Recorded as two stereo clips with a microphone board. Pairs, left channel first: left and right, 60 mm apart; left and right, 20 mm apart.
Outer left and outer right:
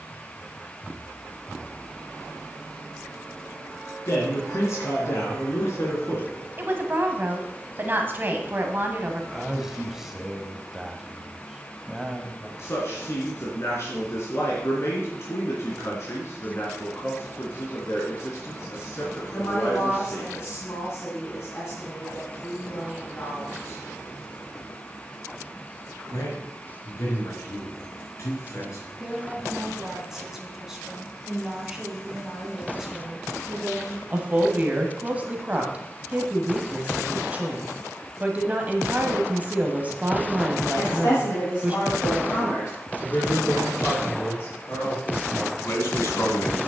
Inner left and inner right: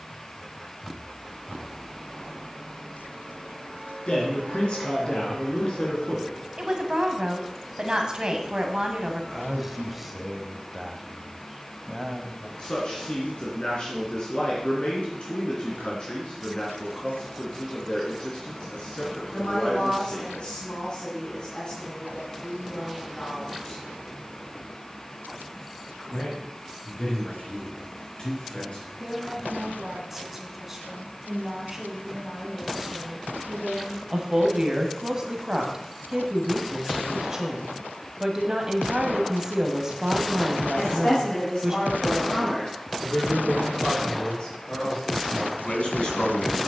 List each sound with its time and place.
4.1 s a man speaking: 55° left (ahead or behind), 3.5 m
6.6 s a woman speaking: 35° right (ahead or behind), 1.4 m
9.3 s a man speaking: 5° right (ahead or behind), 1.0 m
12.6 s a man speaking: 50° left (ahead or behind), 2.5 m
19.3 s a woman speaking: 55° left (ahead or behind), 2.5 m
26.1 s a man speaking: 55° left (ahead or behind), 4 m
29.0 s a woman speaking: 10° right (ahead or behind), 2 m
34.1 s a woman speaking: 25° right (ahead or behind), 1.4 m
40.8 s a woman speaking: 60° left (ahead or behind), 5 m
43.0 s a man speaking: 45° left (ahead or behind), 5.5 m
45.5 s a man speaking: 50° left (ahead or behind), 2.0 m